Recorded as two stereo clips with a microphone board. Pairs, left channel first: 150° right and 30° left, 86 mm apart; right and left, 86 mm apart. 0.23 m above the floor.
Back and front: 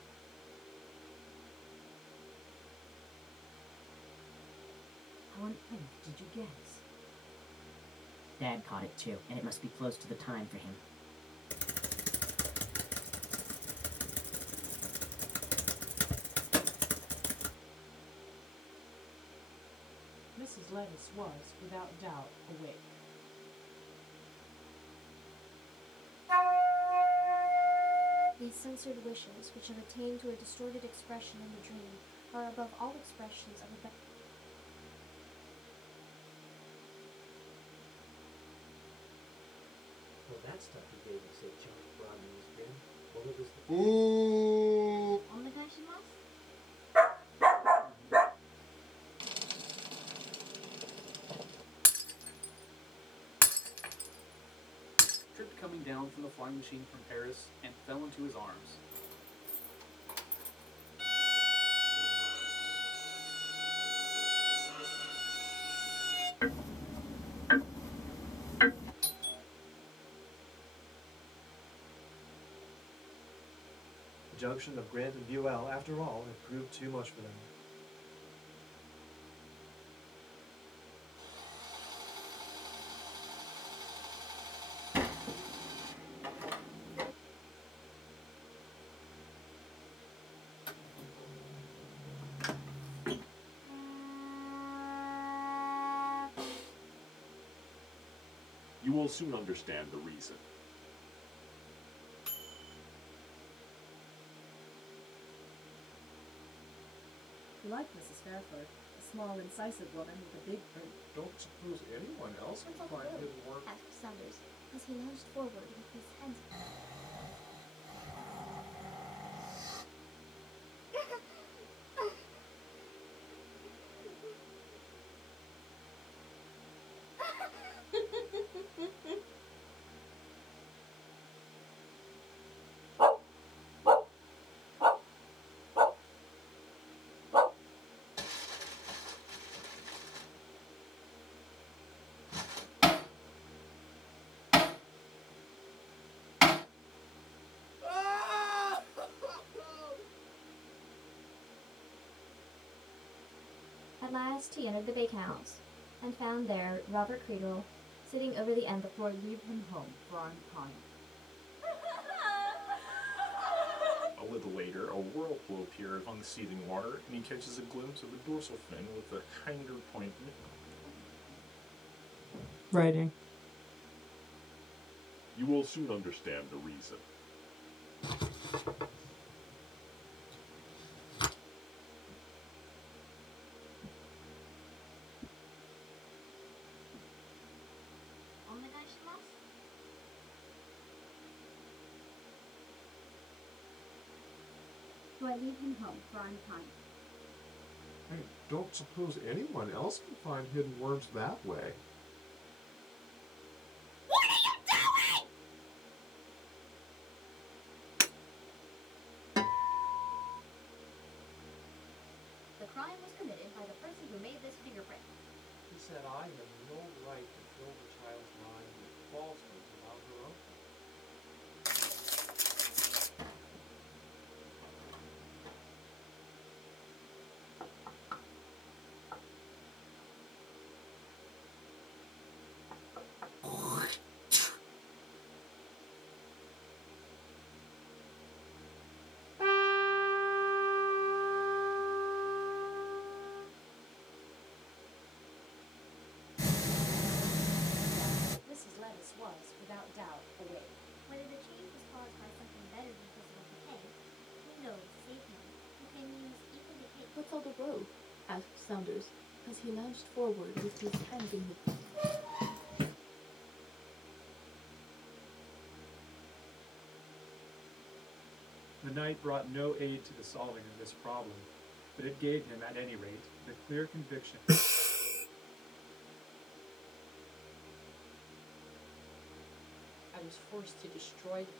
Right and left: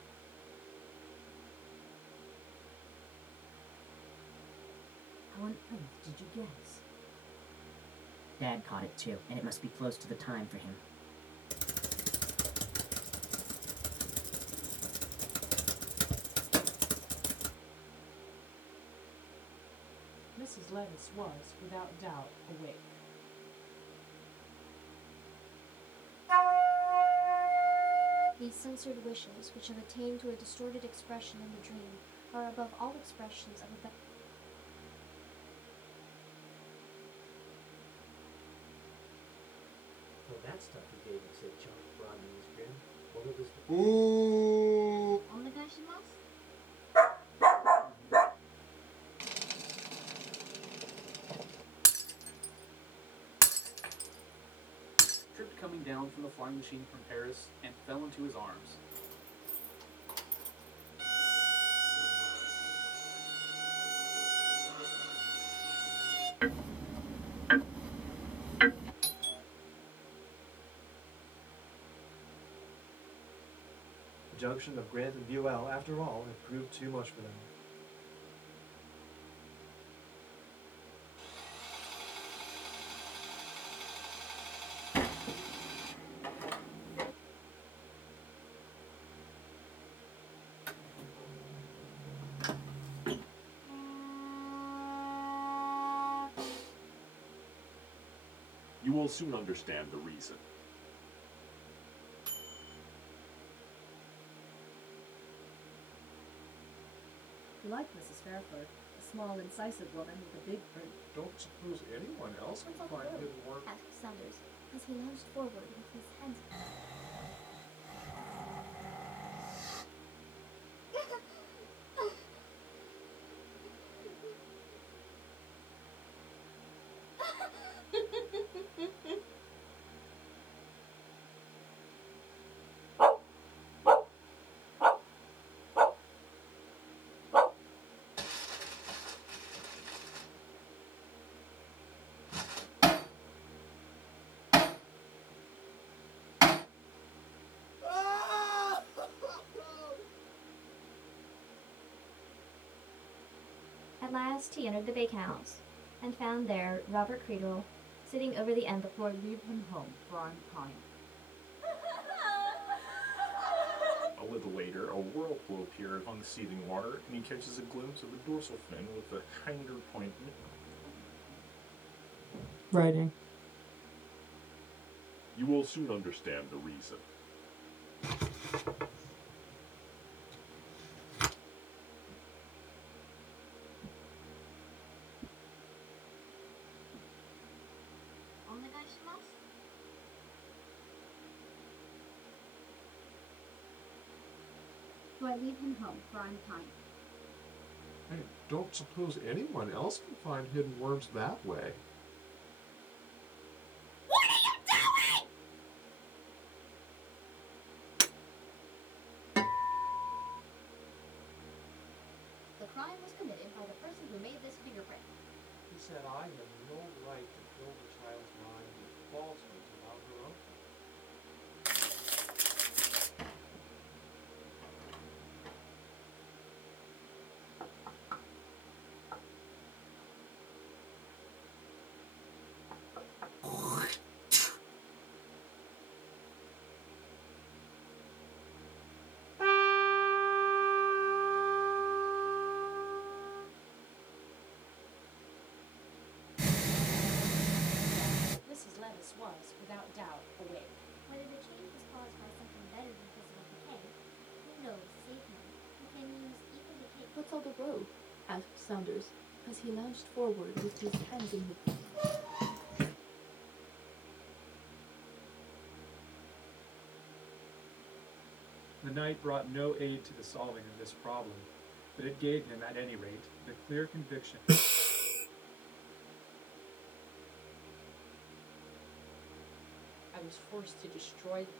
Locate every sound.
5.3 s a woman speaking: 105° left, 2 m
8.4 s a man speaking: 100° left, 2 m
11.5 s typing on a keyboard: 80° right, 0.7 m
16.5 s a door slam: 90° left, 1.0 m
20.4 s a woman speaking: 35° right, 1.4 m
26.3 s a flute: 50° left, 1.4 m
28.4 s a woman speaking: 30° left, 1.1 m
40.2 s a man speaking: 25° left, 1.6 m
43.7 s a shout: 55° right, 1.4 m
45.3 s a woman speaking: 85° left, 1.3 m
47.0 s a dog barking: 50° right, 0.8 m
49.2 s frying: 30° left, 1.5 m
51.9 s breaking glass: 100° right, 0.8 m
55.3 s a man speaking: 150° left, 1.2 m
58.9 s keys jangling: 90° left, 1.5 m
61.0 s a violin: 120° left, 0.8 m
66.4 s ticking: 165° left, 0.5 m
69.0 s a doorbell: 40° left, 2.0 m
74.3 s a man speaking: 120° left, 1.3 m
81.2 s sawing: 5° left, 0.9 m
84.9 s a sliding door: 30° right, 0.6 m
90.7 s footsteps: 165° right, 0.9 m; by 93.2 s 85° left, 0.7 m
93.6 s a flute: 90° left, 1.5 m
96.4 s a snare drum: 105° left, 1.6 m
98.8 s a man speaking: 65° left, 1.3 m
102.3 s a microwave: 110° left, 1.8 m
107.6 s a woman speaking: 135° right, 1.6 m
110.7 s a man speaking: 175° right, 1.3 m
112.6 s a woman speaking: 100° left, 0.9 m
116.5 s snoring: 25° left, 1.7 m
120.9 s a gasp: 75° right, 0.7 m
127.9 s laughter: straight ahead, 1.1 m
133.0 s a dog barking: 15° left, 0.8 m
138.2 s crumpling: 40° left, 1.6 m
142.8 s hammering: 115° left, 1.8 m
147.8 s crying: 55° right, 0.9 m
154.0 s a woman speaking: 25° left, 1.9 m
159.0 s a woman speaking: 30° left, 1.9 m
161.6 s laughter: 100° left, 1.9 m
164.2 s a man speaking: 60° right, 1.0 m
170.4 s writing: 120° left, 0.5 m
175.3 s a man speaking: 105° right, 1.4 m
178.0 s writing: 165° right, 1.1 m
182.1 s a whoosh: 70° left, 1.9 m
188.4 s a woman speaking: 45° left, 1.7 m
195.2 s a woman speaking: 25° left, 2 m
198.1 s a man speaking: 170° right, 1.8 m
204.1 s a shout: 35° right, 1.3 m
208.0 s breaking glass: 80° left, 1.4 m
209.4 s a guitar: 45° left, 1.3 m
212.6 s a woman speaking: 105° left, 1.8 m
215.7 s a man speaking: 80° right, 1.1 m
221.7 s crumpling: 160° left, 0.7 m
223.2 s a sliding door: 10° left, 0.6 m
227.6 s knocking: 135° left, 1.1 m
233.4 s throat clearing: 55° left, 0.9 m
239.4 s a trumpet: 65° left, 1.7 m
246.4 s ticking: 175° right, 1.8 m
248.5 s a woman speaking: 5° right, 1.1 m
251.1 s a woman speaking: 105° left, 2.0 m
257.1 s a woman speaking: 115° right, 1.1 m
260.6 s running footsteps: 130° left, 0.8 m; by 262.9 s 20° left, 0.9 m
261.9 s a squeak: 100° left, 1.4 m
268.8 s a man speaking: 80° left, 1.9 m
274.5 s breathing: 80° left, 0.6 m
280.1 s a woman speaking: 145° left, 1.2 m